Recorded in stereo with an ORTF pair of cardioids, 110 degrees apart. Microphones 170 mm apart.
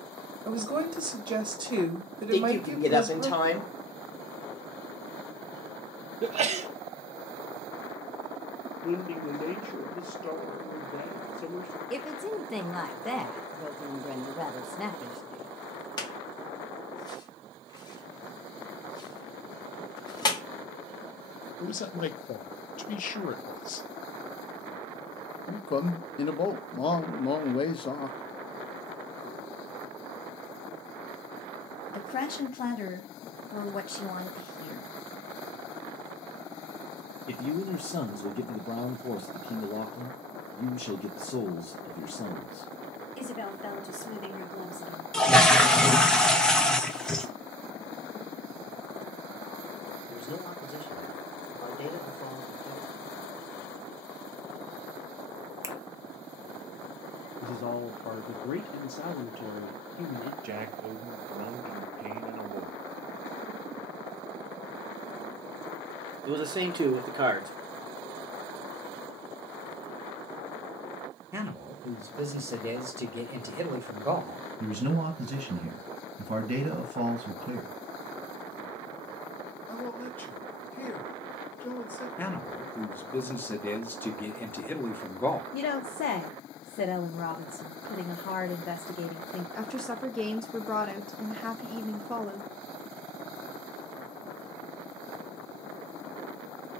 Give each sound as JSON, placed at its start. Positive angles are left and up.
{"t": 0.5, "sound": "a woman speaking", "azimuth_deg": -25, "distance_m": 1.1}
{"t": 2.3, "sound": "a woman speaking", "azimuth_deg": 20, "distance_m": 1.0}
{"t": 6.2, "sound": "a sneeze", "azimuth_deg": -40, "distance_m": 0.6}
{"t": 8.8, "sound": "a man speaking", "azimuth_deg": 20, "distance_m": 1.0}
{"t": 11.9, "sound": "a woman speaking", "azimuth_deg": 0, "distance_m": 0.5}
{"t": 16.0, "sound": "a squeak", "azimuth_deg": 25, "distance_m": 0.6}
{"t": 21.6, "sound": "a man speaking", "azimuth_deg": 55, "distance_m": 0.5}
{"t": 25.5, "sound": "a man speaking", "azimuth_deg": 30, "distance_m": 0.6}
{"t": 31.9, "sound": "a woman speaking", "azimuth_deg": 60, "distance_m": 1.0}
{"t": 37.3, "sound": "a man speaking", "azimuth_deg": 40, "distance_m": 0.7}
{"t": 43.2, "sound": "a woman speaking", "azimuth_deg": 45, "distance_m": 1.2}
{"t": 45.1, "sound": "a toilet flushing", "azimuth_deg": 5, "distance_m": 0.6}
{"t": 50.1, "sound": "a man speaking", "azimuth_deg": 30, "distance_m": 1.1}
{"t": 55.6, "sound": "a finger snap", "azimuth_deg": -15, "distance_m": 0.5}
{"t": 57.4, "sound": "a woman speaking", "azimuth_deg": 70, "distance_m": 0.5}
{"t": 60.4, "sound": "a man speaking", "azimuth_deg": -55, "distance_m": 0.8}
{"t": 66.3, "sound": "a man speaking", "azimuth_deg": -25, "distance_m": 0.9}
{"t": 71.3, "sound": "a man speaking", "azimuth_deg": -15, "distance_m": 1.1}
{"t": 74.6, "sound": "a man speaking", "azimuth_deg": -35, "distance_m": 1.3}
{"t": 79.7, "sound": "a man speaking", "azimuth_deg": 10, "distance_m": 1.0}
{"t": 82.2, "sound": "a man speaking", "azimuth_deg": 10, "distance_m": 0.9}
{"t": 85.5, "sound": "a woman speaking", "azimuth_deg": 65, "distance_m": 0.6}
{"t": 89.5, "sound": "a woman speaking", "azimuth_deg": 5, "distance_m": 0.6}